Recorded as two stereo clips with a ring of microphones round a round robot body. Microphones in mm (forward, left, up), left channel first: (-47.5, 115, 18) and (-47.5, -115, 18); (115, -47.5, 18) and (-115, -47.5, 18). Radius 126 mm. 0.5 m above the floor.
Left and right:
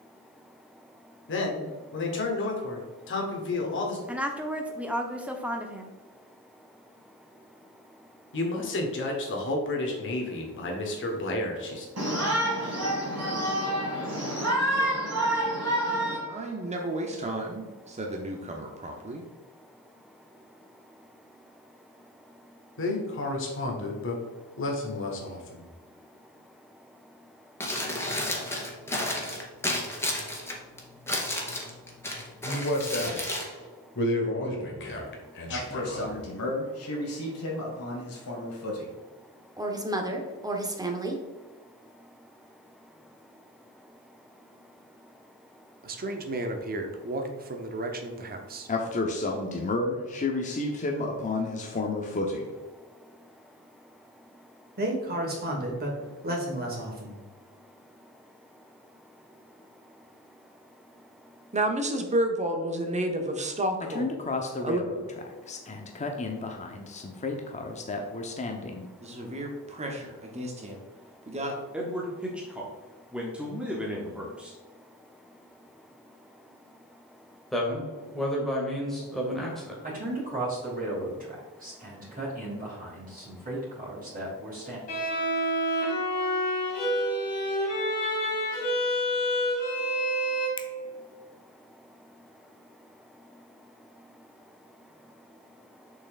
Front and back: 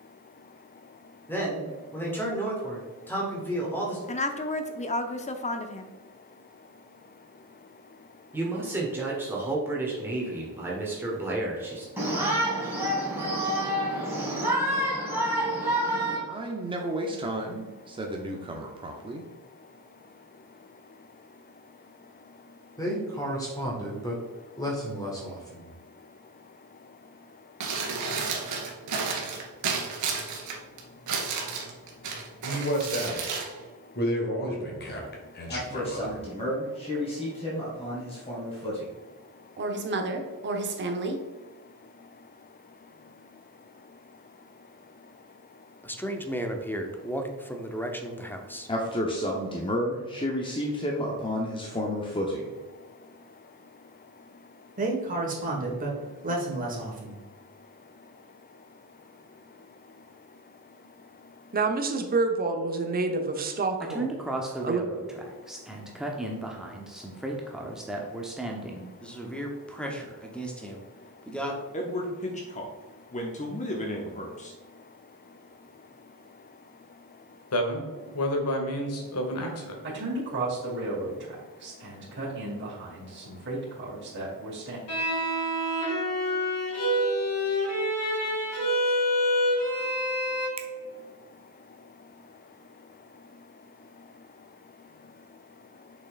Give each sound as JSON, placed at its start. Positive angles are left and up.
{"t": 1.3, "sound": "a man speaking", "azimuth_deg": 80, "distance_m": 1.8}
{"t": 4.1, "sound": "a woman speaking", "azimuth_deg": -10, "distance_m": 0.7}
{"t": 8.3, "sound": "a man speaking", "azimuth_deg": 100, "distance_m": 1.7}
{"t": 12.0, "sound": "a shout", "azimuth_deg": -95, "distance_m": 3.5}
{"t": 16.3, "sound": "a man speaking", "azimuth_deg": -125, "distance_m": 0.9}
{"t": 22.8, "sound": "a man speaking", "azimuth_deg": 75, "distance_m": 1.6}
{"t": 27.6, "sound": "crumpling", "azimuth_deg": 170, "distance_m": 1.7}
{"t": 32.4, "sound": "a man speaking", "azimuth_deg": 50, "distance_m": 1.7}
{"t": 35.5, "sound": "a man speaking", "azimuth_deg": 65, "distance_m": 2.5}
{"t": 39.6, "sound": "a woman speaking", "azimuth_deg": -160, "distance_m": 1.2}
{"t": 45.8, "sound": "a man speaking", "azimuth_deg": -75, "distance_m": 0.9}
{"t": 48.7, "sound": "a man speaking", "azimuth_deg": 55, "distance_m": 0.8}
{"t": 54.8, "sound": "a man speaking", "azimuth_deg": -130, "distance_m": 2.5}
{"t": 61.5, "sound": "a woman speaking", "azimuth_deg": -140, "distance_m": 1.0}
{"t": 63.8, "sound": "a man speaking", "azimuth_deg": 95, "distance_m": 0.7}
{"t": 69.0, "sound": "a man speaking", "azimuth_deg": -80, "distance_m": 1.2}
{"t": 71.7, "sound": "a man speaking", "azimuth_deg": -10, "distance_m": 1.0}
{"t": 77.5, "sound": "a man speaking", "azimuth_deg": 0, "distance_m": 1.6}
{"t": 79.8, "sound": "a man speaking", "azimuth_deg": -145, "distance_m": 2.5}
{"t": 84.9, "sound": "a violin", "azimuth_deg": 30, "distance_m": 3.0}
{"t": 90.6, "sound": "a finger snap", "azimuth_deg": 140, "distance_m": 0.5}